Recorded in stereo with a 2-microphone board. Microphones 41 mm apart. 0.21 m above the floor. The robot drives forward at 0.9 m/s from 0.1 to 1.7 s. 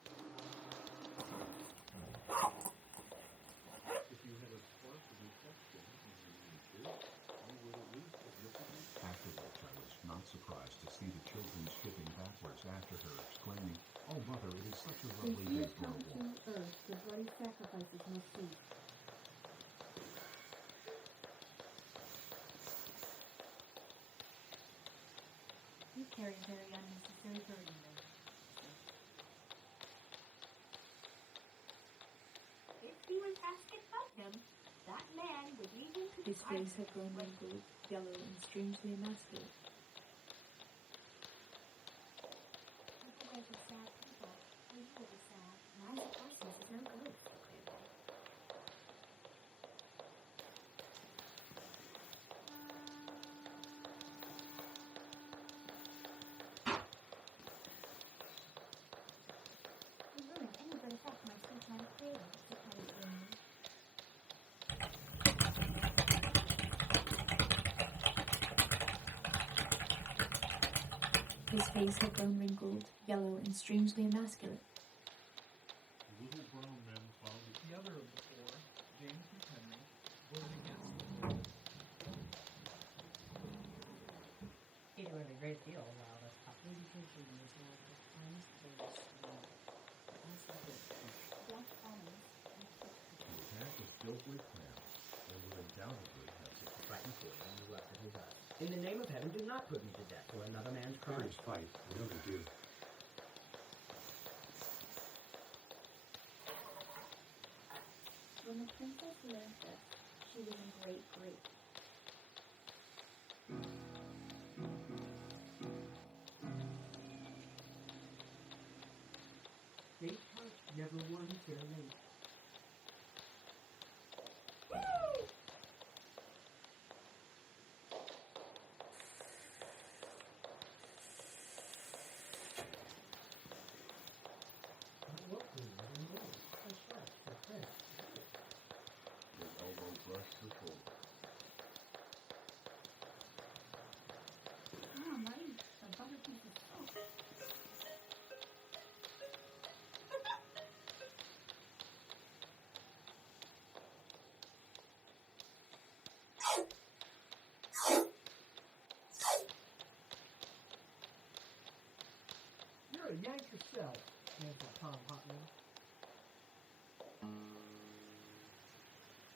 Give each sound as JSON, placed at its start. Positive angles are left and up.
{"t": 1.2, "sound": "a zipper", "side_deg": 30, "distance_m": 1.1}
{"t": 4.1, "sound": "a man speaking", "side_deg": -10, "distance_m": 1.9}
{"t": 9.0, "sound": "a man speaking", "side_deg": 10, "distance_m": 1.6}
{"t": 15.2, "sound": "a woman speaking", "side_deg": -30, "distance_m": 1.4}
{"t": 20.9, "sound": "a cowbell", "side_deg": 15, "distance_m": 0.9}
{"t": 25.9, "sound": "a woman speaking", "side_deg": -20, "distance_m": 1.4}
{"t": 32.8, "sound": "a woman speaking", "side_deg": -40, "distance_m": 2.0}
{"t": 36.2, "sound": "a woman speaking", "side_deg": 15, "distance_m": 2.0}
{"t": 43.0, "sound": "a woman speaking", "side_deg": -55, "distance_m": 1.8}
{"t": 45.7, "sound": "a woman speaking", "side_deg": -40, "distance_m": 2.0}
{"t": 52.4, "sound": "a flute", "side_deg": 40, "distance_m": 0.5}
{"t": 56.7, "sound": "a clap", "side_deg": 0, "distance_m": 1.4}
{"t": 60.1, "sound": "a woman speaking", "side_deg": -20, "distance_m": 1.1}
{"t": 64.7, "sound": "typing on a keyboard", "side_deg": 70, "distance_m": 0.7}
{"t": 71.5, "sound": "a woman speaking", "side_deg": 0, "distance_m": 1.6}
{"t": 76.1, "sound": "a man speaking", "side_deg": 15, "distance_m": 1.3}
{"t": 77.6, "sound": "a man speaking", "side_deg": -20, "distance_m": 1.1}
{"t": 80.4, "sound": "a sliding door", "side_deg": 60, "distance_m": 0.6}
{"t": 85.0, "sound": "a man speaking", "side_deg": 5, "distance_m": 2.5}
{"t": 86.6, "sound": "a woman speaking", "side_deg": 5, "distance_m": 1.0}
{"t": 91.4, "sound": "a woman speaking", "side_deg": -15, "distance_m": 2.0}
{"t": 93.3, "sound": "a man speaking", "side_deg": -20, "distance_m": 1.8}
{"t": 96.8, "sound": "a man speaking", "side_deg": 25, "distance_m": 2.0}
{"t": 101.1, "sound": "a man speaking", "side_deg": -10, "distance_m": 2.0}
{"t": 106.4, "sound": "a rattle", "side_deg": -50, "distance_m": 0.6}
{"t": 108.4, "sound": "a woman speaking", "side_deg": -20, "distance_m": 2.0}
{"t": 113.5, "sound": "a piano", "side_deg": -25, "distance_m": 2.0}
{"t": 120.0, "sound": "a woman speaking", "side_deg": -15, "distance_m": 2.5}
{"t": 124.7, "sound": "a shout", "side_deg": -15, "distance_m": 2.5}
{"t": 128.9, "sound": "a squeak", "side_deg": -10, "distance_m": 2.0}
{"t": 135.1, "sound": "a man speaking", "side_deg": -15, "distance_m": 2.5}
{"t": 139.4, "sound": "a man speaking", "side_deg": 20, "distance_m": 1.6}
{"t": 144.9, "sound": "a woman speaking", "side_deg": -45, "distance_m": 1.5}
{"t": 146.9, "sound": "a ringtone", "side_deg": 30, "distance_m": 2.0}
{"t": 150.1, "sound": "a giggle", "side_deg": 5, "distance_m": 1.2}
{"t": 156.4, "sound": "tape being pulled", "side_deg": 10, "distance_m": 1.0}
{"t": 162.9, "sound": "a man speaking", "side_deg": 35, "distance_m": 1.3}
{"t": 167.2, "sound": "a guitar", "side_deg": 20, "distance_m": 0.6}